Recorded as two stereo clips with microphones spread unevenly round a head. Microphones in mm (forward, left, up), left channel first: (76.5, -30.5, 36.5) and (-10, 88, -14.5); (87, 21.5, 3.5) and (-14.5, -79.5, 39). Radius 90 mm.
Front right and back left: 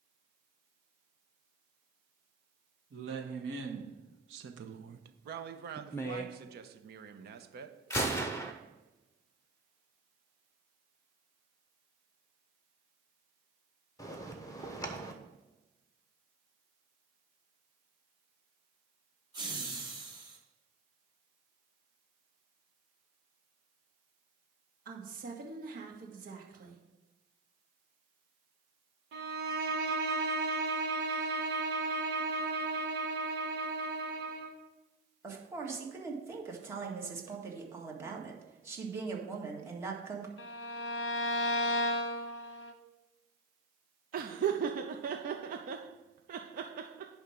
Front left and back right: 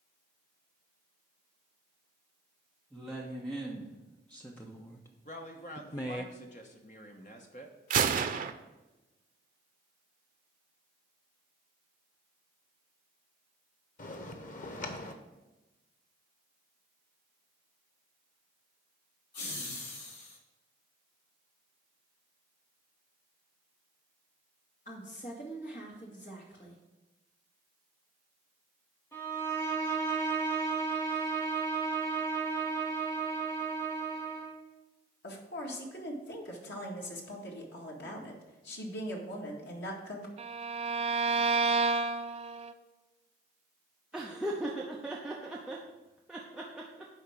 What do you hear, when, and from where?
2.9 s a woman speaking: 140° left, 2 m; by 6.2 s 35° right, 0.7 m
5.2 s a woman speaking: 100° left, 0.9 m
7.9 s a gunshot: 120° right, 0.5 m
14.0 s a bell: 10° left, 1.0 m
19.3 s laughter: 60° left, 3 m
24.9 s a woman speaking: 95° left, 2 m
29.1 s a violin: 125° left, 1.6 m
35.2 s a woman speaking: 50° left, 1.9 m
40.4 s a violin: 85° right, 0.6 m
44.1 s laughter: 135° left, 0.6 m